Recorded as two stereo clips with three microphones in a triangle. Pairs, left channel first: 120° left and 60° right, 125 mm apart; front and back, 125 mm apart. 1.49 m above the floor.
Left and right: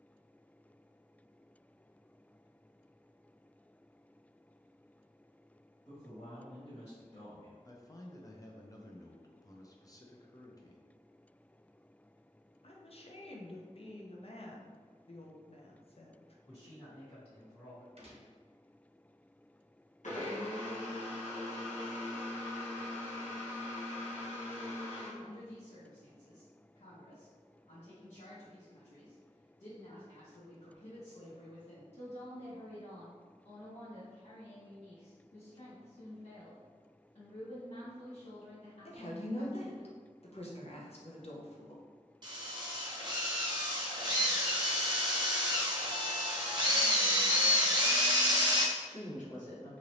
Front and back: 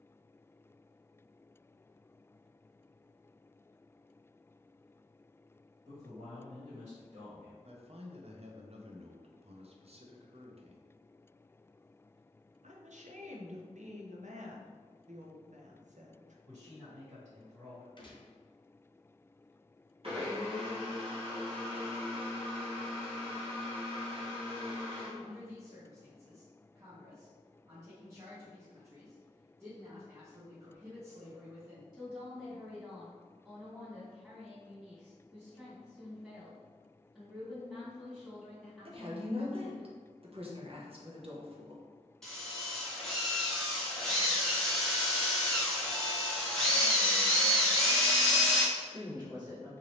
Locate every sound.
5.8 s a man speaking: 165° left, 1.6 m
7.7 s a man speaking: 175° left, 0.5 m
12.6 s a woman speaking: 160° left, 0.5 m
16.5 s a man speaking: 155° left, 1.9 m
18.0 s a gunshot: 40° right, 0.6 m
20.0 s a blender: 135° left, 1.1 m
25.2 s a man speaking: 115° left, 0.9 m
31.9 s a woman speaking: 95° left, 1.8 m
38.9 s a woman speaking: 145° left, 0.8 m
42.2 s a drill: 85° right, 0.7 m
48.8 s a woman speaking: 125° left, 1.8 m